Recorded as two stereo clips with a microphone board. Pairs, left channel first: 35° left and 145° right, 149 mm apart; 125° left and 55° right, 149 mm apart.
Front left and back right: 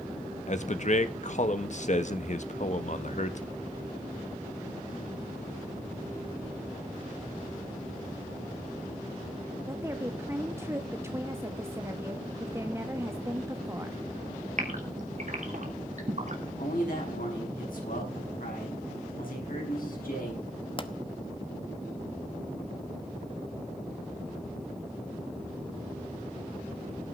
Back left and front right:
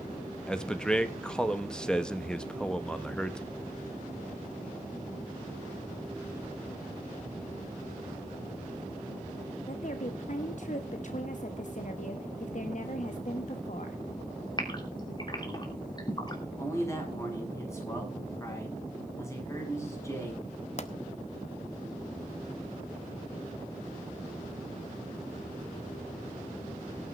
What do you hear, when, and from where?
0.5 s a man speaking: 40° left, 1.3 m
9.7 s a woman speaking: 145° left, 1.2 m
14.6 s a gasp: 175° right, 3 m
16.6 s a man speaking: 55° left, 7 m
20.8 s a pop: 85° left, 1.0 m